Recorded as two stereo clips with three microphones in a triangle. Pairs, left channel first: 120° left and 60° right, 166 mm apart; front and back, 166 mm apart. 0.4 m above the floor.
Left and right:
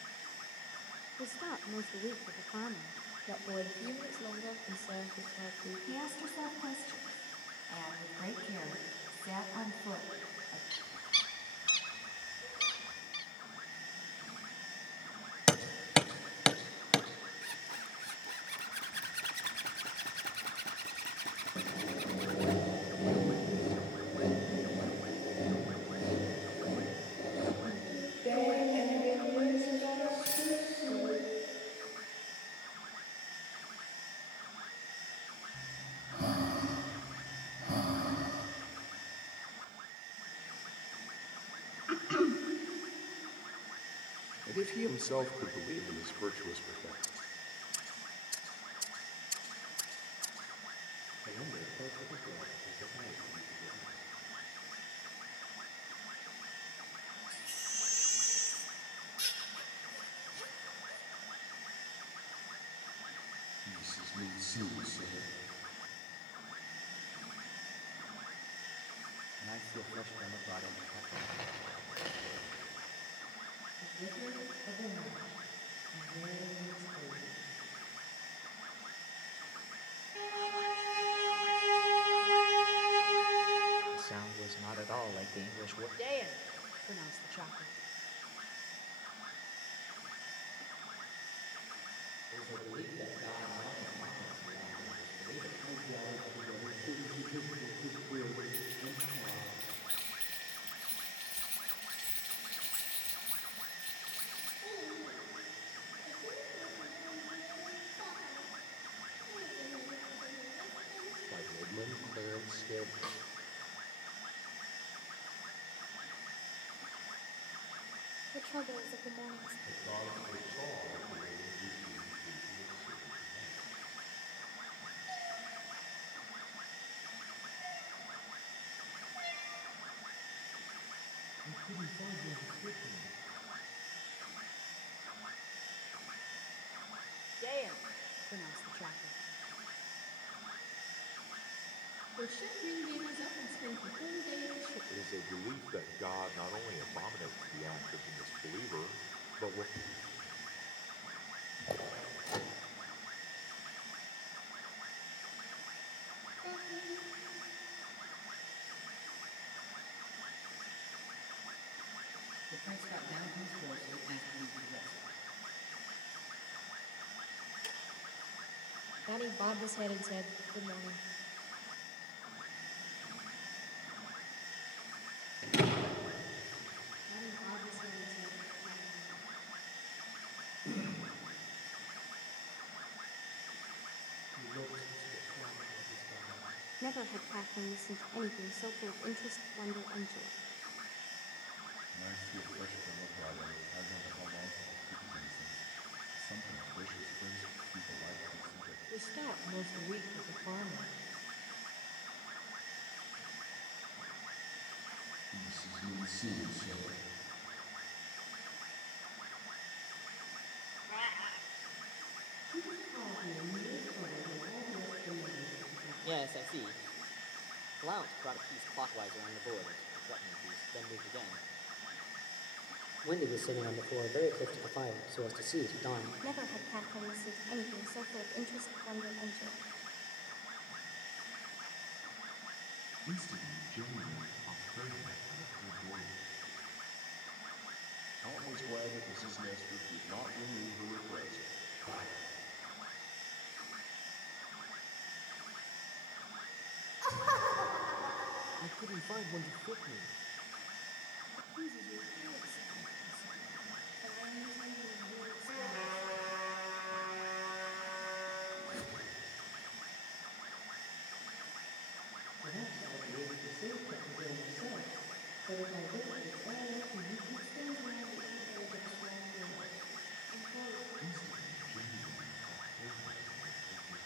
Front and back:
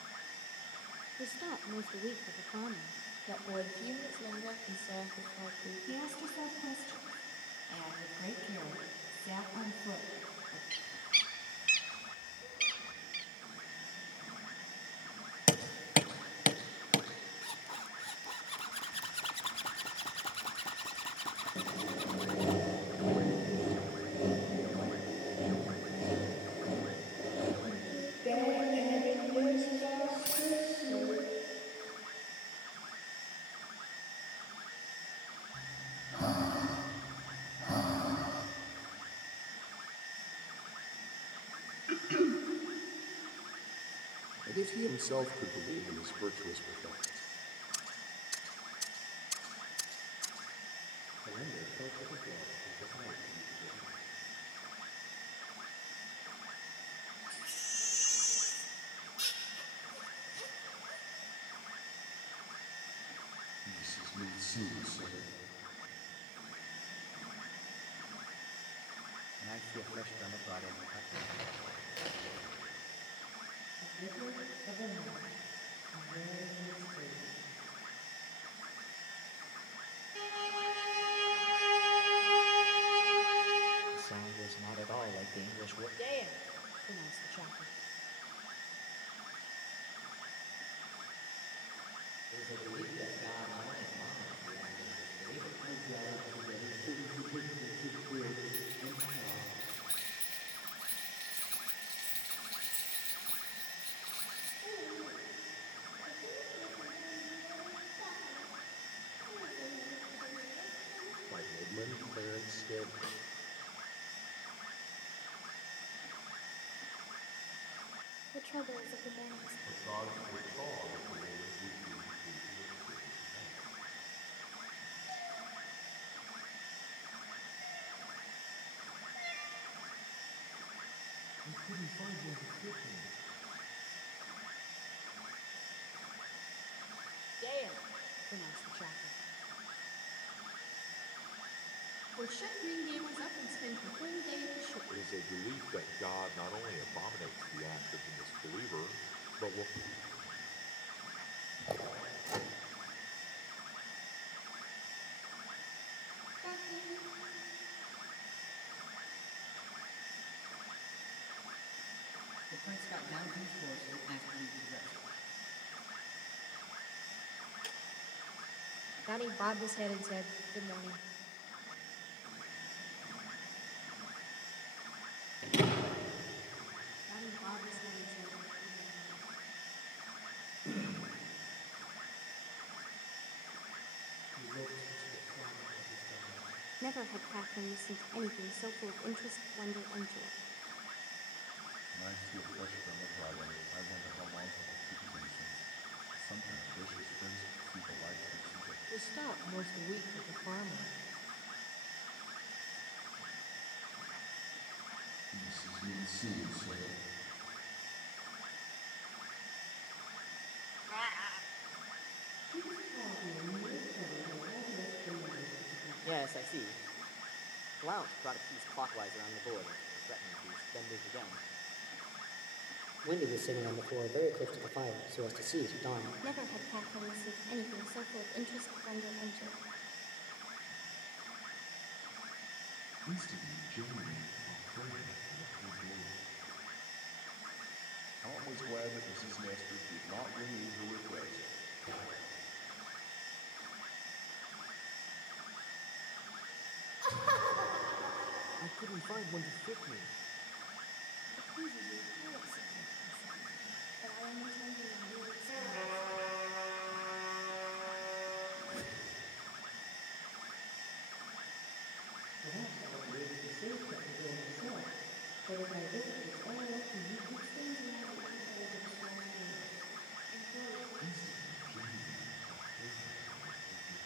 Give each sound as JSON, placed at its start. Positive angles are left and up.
{"t": 1.2, "sound": "a woman speaking", "azimuth_deg": 180, "distance_m": 0.8}
{"t": 3.3, "sound": "a woman speaking", "azimuth_deg": 55, "distance_m": 1.7}
{"t": 5.9, "sound": "a woman speaking", "azimuth_deg": 40, "distance_m": 3.5}
{"t": 10.7, "sound": "a bird", "azimuth_deg": 175, "distance_m": 0.8}
{"t": 15.5, "sound": "hammering", "azimuth_deg": 35, "distance_m": 0.6}
{"t": 17.4, "sound": "a zipper", "azimuth_deg": -55, "distance_m": 0.7}
{"t": 21.6, "sound": "sawing", "azimuth_deg": 55, "distance_m": 3.5}
{"t": 27.6, "sound": "singing", "azimuth_deg": 40, "distance_m": 5.5}
{"t": 30.2, "sound": "a dropped coin", "azimuth_deg": -60, "distance_m": 6.0}
{"t": 35.5, "sound": "breathing", "azimuth_deg": -70, "distance_m": 2.0}
{"t": 41.9, "sound": "throat clearing", "azimuth_deg": -155, "distance_m": 1.5}
{"t": 44.5, "sound": "a man speaking", "azimuth_deg": -160, "distance_m": 1.2}
{"t": 47.0, "sound": "ticking", "azimuth_deg": -85, "distance_m": 3.5}
{"t": 51.2, "sound": "a man speaking", "azimuth_deg": -35, "distance_m": 6.0}
{"t": 57.3, "sound": "a baby crying", "azimuth_deg": -50, "distance_m": 3.5}
{"t": 63.6, "sound": "a man speaking", "azimuth_deg": -35, "distance_m": 4.5}
{"t": 69.4, "sound": "a man speaking", "azimuth_deg": -95, "distance_m": 2.5}
{"t": 71.1, "sound": "crumpling", "azimuth_deg": 15, "distance_m": 8.5}
{"t": 73.8, "sound": "a woman speaking", "azimuth_deg": 30, "distance_m": 7.5}
{"t": 80.2, "sound": "a violin", "azimuth_deg": -135, "distance_m": 2.0}
{"t": 83.9, "sound": "a man speaking", "azimuth_deg": 25, "distance_m": 1.2}
{"t": 86.0, "sound": "a woman speaking", "azimuth_deg": 25, "distance_m": 1.3}
{"t": 92.3, "sound": "a man speaking", "azimuth_deg": 10, "distance_m": 10.0}
{"t": 95.6, "sound": "a man speaking", "azimuth_deg": -40, "distance_m": 8.0}
{"t": 98.5, "sound": "keys jangling", "azimuth_deg": -15, "distance_m": 8.0}
{"t": 104.6, "sound": "a child speaking", "azimuth_deg": 35, "distance_m": 7.5}
{"t": 111.3, "sound": "a man speaking", "azimuth_deg": -40, "distance_m": 1.6}
{"t": 113.0, "sound": "a snare drum", "azimuth_deg": 25, "distance_m": 1.6}
{"t": 118.3, "sound": "a woman speaking", "azimuth_deg": -15, "distance_m": 1.0}
{"t": 119.7, "sound": "a man speaking", "azimuth_deg": 70, "distance_m": 3.0}
{"t": 125.1, "sound": "a cat meowing", "azimuth_deg": 5, "distance_m": 3.5}
{"t": 131.4, "sound": "a man speaking", "azimuth_deg": -50, "distance_m": 4.5}
{"t": 137.4, "sound": "a woman speaking", "azimuth_deg": 45, "distance_m": 1.1}
{"t": 142.2, "sound": "a woman speaking", "azimuth_deg": -70, "distance_m": 3.5}
{"t": 144.9, "sound": "a man speaking", "azimuth_deg": -25, "distance_m": 0.9}
{"t": 149.8, "sound": "a thud", "azimuth_deg": 65, "distance_m": 5.5}
{"t": 152.2, "sound": "a microwave", "azimuth_deg": 140, "distance_m": 0.8}
{"t": 156.4, "sound": "a child speaking", "azimuth_deg": -65, "distance_m": 3.0}
{"t": 162.5, "sound": "a man speaking", "azimuth_deg": -40, "distance_m": 3.5}
{"t": 167.6, "sound": "a clap", "azimuth_deg": -30, "distance_m": 4.0}
{"t": 169.1, "sound": "a woman speaking", "azimuth_deg": -100, "distance_m": 1.3}
{"t": 175.4, "sound": "a door slam", "azimuth_deg": -45, "distance_m": 4.5}
{"t": 177.1, "sound": "a woman speaking", "azimuth_deg": -60, "distance_m": 4.5}
{"t": 180.6, "sound": "throat clearing", "azimuth_deg": 70, "distance_m": 8.5}
{"t": 184.4, "sound": "a man speaking", "azimuth_deg": -45, "distance_m": 5.0}
{"t": 186.8, "sound": "a woman speaking", "azimuth_deg": 140, "distance_m": 0.8}
{"t": 191.9, "sound": "a man speaking", "azimuth_deg": -55, "distance_m": 3.0}
{"t": 198.9, "sound": "a woman speaking", "azimuth_deg": -45, "distance_m": 1.6}
{"t": 205.3, "sound": "a man speaking", "azimuth_deg": 65, "distance_m": 10.0}
{"t": 210.9, "sound": "a cat meowing", "azimuth_deg": 90, "distance_m": 0.7}
{"t": 212.4, "sound": "a woman speaking", "azimuth_deg": 15, "distance_m": 5.0}
{"t": 216.1, "sound": "a man speaking", "azimuth_deg": -60, "distance_m": 0.8}
{"t": 223.0, "sound": "a man speaking", "azimuth_deg": 160, "distance_m": 1.1}
{"t": 226.2, "sound": "a woman speaking", "azimuth_deg": -130, "distance_m": 1.7}
{"t": 233.1, "sound": "a man speaking", "azimuth_deg": 15, "distance_m": 3.5}
{"t": 238.2, "sound": "a man speaking", "azimuth_deg": -105, "distance_m": 2.5}
{"t": 241.9, "sound": "knocking", "azimuth_deg": 15, "distance_m": 3.5}
{"t": 247.0, "sound": "laughter", "azimuth_deg": -125, "distance_m": 2.5}
{"t": 248.6, "sound": "a man speaking", "azimuth_deg": -55, "distance_m": 0.9}
{"t": 251.4, "sound": "a woman speaking", "azimuth_deg": -60, "distance_m": 2.0}
{"t": 255.5, "sound": "a trumpet", "azimuth_deg": 30, "distance_m": 8.5}
{"t": 258.6, "sound": "a whoosh", "azimuth_deg": 45, "distance_m": 4.5}
{"t": 262.4, "sound": "a woman speaking", "azimuth_deg": 25, "distance_m": 8.5}
{"t": 267.3, "sound": "a woman speaking", "azimuth_deg": -35, "distance_m": 7.5}
{"t": 271.0, "sound": "a man speaking", "azimuth_deg": -30, "distance_m": 9.0}